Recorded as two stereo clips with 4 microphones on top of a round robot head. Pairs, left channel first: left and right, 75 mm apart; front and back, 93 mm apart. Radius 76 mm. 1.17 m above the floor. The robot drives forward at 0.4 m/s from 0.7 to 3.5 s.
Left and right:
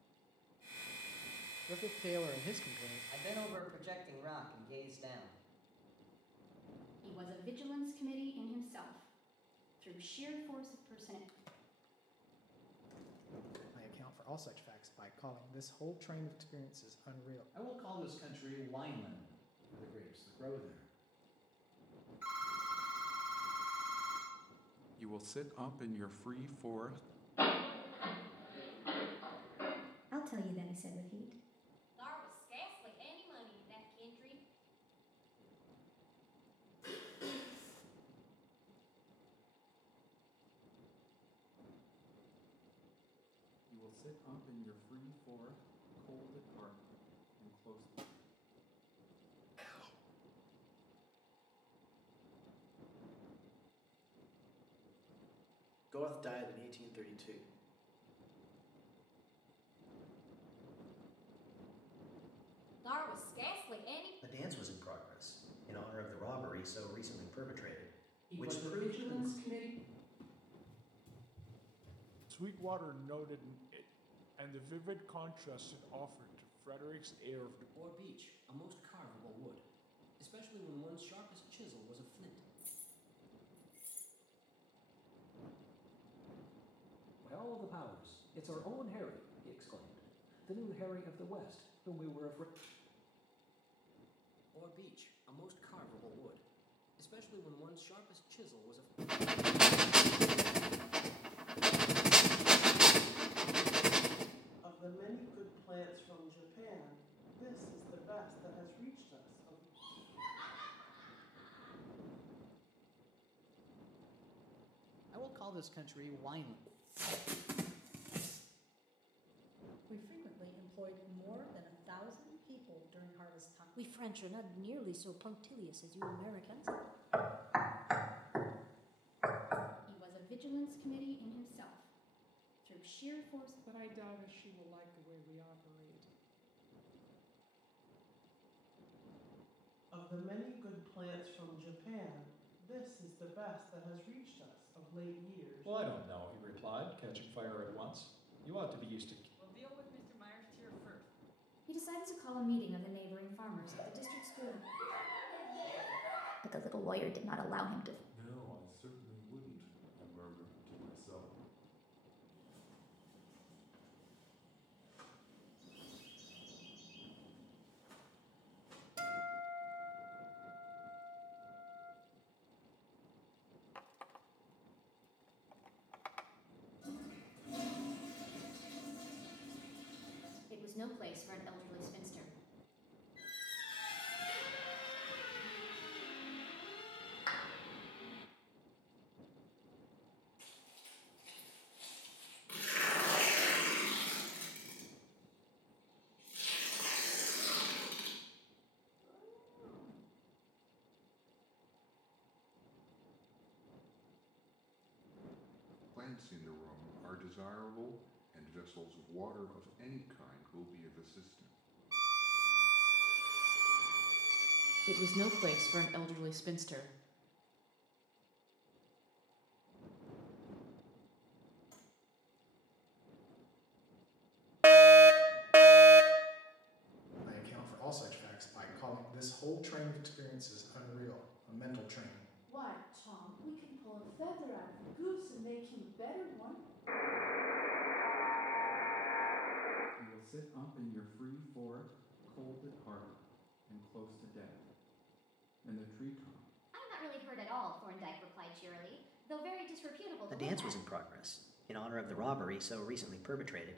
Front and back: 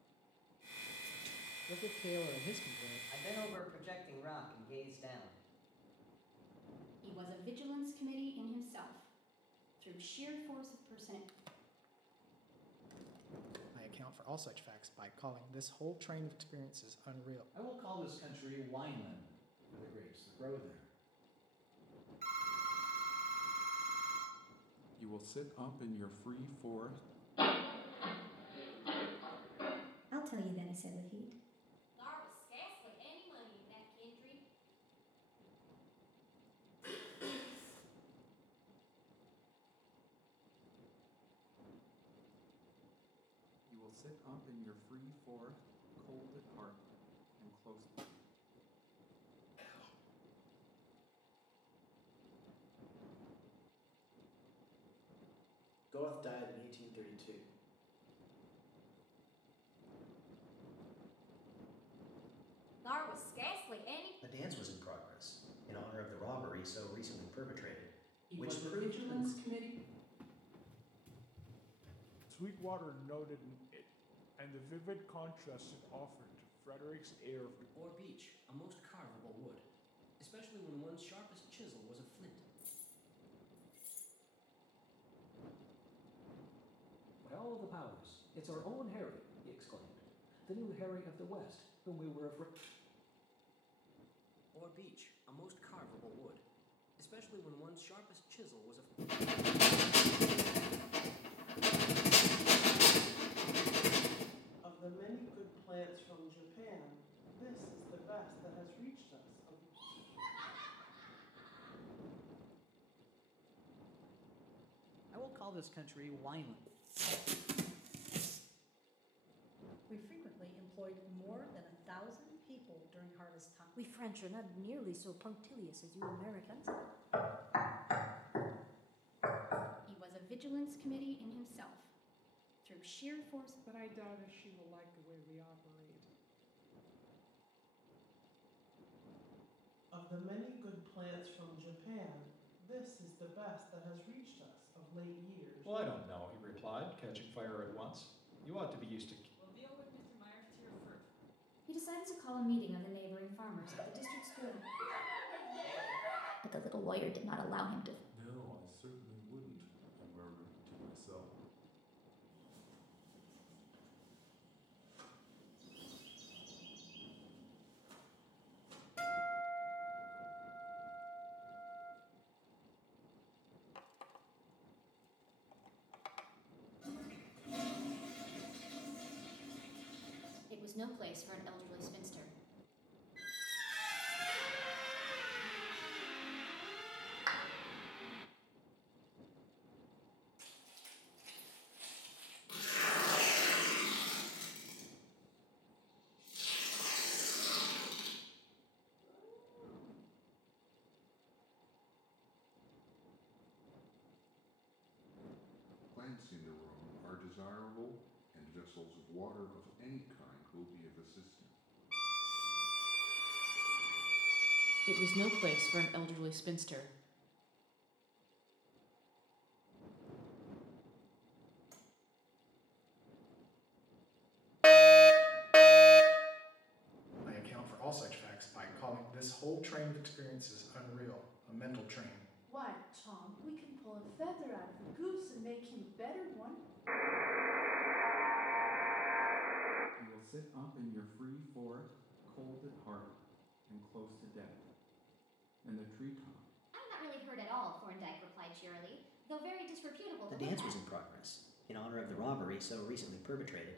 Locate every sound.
1.7 s a man speaking: 10° right, 1.2 m; by 3.0 s 20° right, 0.7 m
3.1 s a man speaking: 60° right, 2.0 m; by 5.4 s 65° right, 1.9 m
7.0 s a woman speaking: 165° right, 3 m
11.3 s a crack: 140° left, 0.9 m
13.7 s a man speaking: 145° left, 0.5 m
17.5 s a man speaking: straight behind, 2.0 m
22.2 s a phone ringing: 165° right, 1.3 m
25.0 s a man speaking: 5° right, 0.9 m
27.4 s a door slam: 35° left, 7.5 m
30.1 s a woman speaking: 165° right, 2.0 m
32.0 s a woman speaking: 15° left, 7 m
36.8 s throat clearing: 60° left, 1.1 m
43.7 s a man speaking: 130° left, 1.3 m
48.0 s a drawer: 125° right, 0.6 m
49.6 s whispering: 5° right, 0.9 m
55.9 s a man speaking: 5° left, 3 m
62.8 s a woman speaking: 60° left, 1.8 m
64.2 s a man speaking: 45° left, 3.5 m
68.3 s a woman speaking: 150° right, 4.5 m
69.8 s a cupboard door: 105° left, 1.4 m
72.3 s a man speaking: 65° right, 0.7 m
77.8 s a man speaking: 90° right, 2.0 m
82.6 s keys jangling: 25° left, 1.1 m
87.2 s a man speaking: 45° left, 1.4 m
92.5 s a camera shutter: 145° right, 3.5 m
94.5 s a man speaking: 60° left, 1.4 m
99.0 s breathing: 10° right, 1.0 m
104.6 s a woman speaking: 45° left, 6.5 m
109.7 s laughter: 165° left, 5.5 m
115.1 s a man speaking: 120° right, 0.6 m
116.7 s tape being pulled: 160° right, 0.7 m
119.9 s a woman speaking: 90° right, 1.9 m
123.8 s a woman speaking: 110° right, 0.8 m
126.0 s knocking: 5° right, 2.5 m
129.9 s a woman speaking: 90° left, 2 m
133.7 s a woman speaking: 110° right, 1.6 m
139.9 s a woman speaking: 170° right, 6 m
145.7 s a man speaking: 90° right, 1.7 m
149.4 s a man speaking: 15° left, 6 m
151.7 s a woman speaking: 50° left, 3 m
153.6 s a giggle: 80° left, 3 m
156.4 s a woman speaking: 40° left, 1.1 m
158.1 s a man speaking: 160° left, 3.5 m
162.3 s a bird: 175° left, 7 m
169.0 s a guitar: 75° right, 1.9 m
173.8 s a running tap: 20° left, 0.6 m
176.8 s a toilet flushing: 80° left, 3 m
180.5 s a woman speaking: 155° left, 2 m
183.2 s a squeak: 95° left, 0.7 m
187.3 s a clap: 135° left, 1.3 m
190.4 s footsteps: 140° left, 3.5 m; by 192.4 s 105° left, 2.5 m
192.5 s tearing paper: 30° left, 5 m
199.0 s a cat meowing: 15° left, 4 m
205.9 s a man speaking: 10° right, 1.3 m
211.9 s a violin: 75° right, 0.8 m
214.9 s a woman speaking: 140° right, 0.9 m
221.7 s tapping: 135° left, 5.5 m
224.6 s a fire alarm: 65° right, 1.1 m
227.2 s a man speaking: 70° left, 3 m
232.5 s a woman speaking: 85° left, 3.5 m
236.9 s a buzzer: 110° left, 1.8 m
240.0 s a man speaking: 150° left, 1.6 m
246.7 s a woman speaking: 165° right, 3 m
250.3 s a man speaking: 10° right, 1.3 m